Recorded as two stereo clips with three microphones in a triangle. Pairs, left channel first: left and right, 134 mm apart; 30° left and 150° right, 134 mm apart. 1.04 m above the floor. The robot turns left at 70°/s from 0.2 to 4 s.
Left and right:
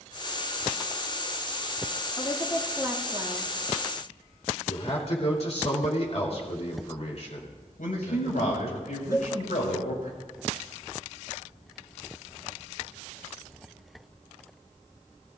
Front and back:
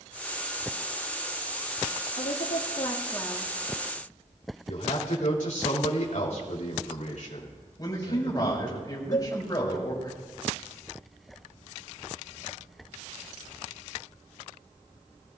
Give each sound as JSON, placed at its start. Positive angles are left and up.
{"t": 2.2, "sound": "a woman speaking", "azimuth_deg": 30, "distance_m": 2.5}
{"t": 4.7, "sound": "a man speaking", "azimuth_deg": 55, "distance_m": 3.5}
{"t": 7.8, "sound": "a man speaking", "azimuth_deg": 90, "distance_m": 6.0}
{"t": 9.1, "sound": "a cowbell", "azimuth_deg": 30, "distance_m": 2.5}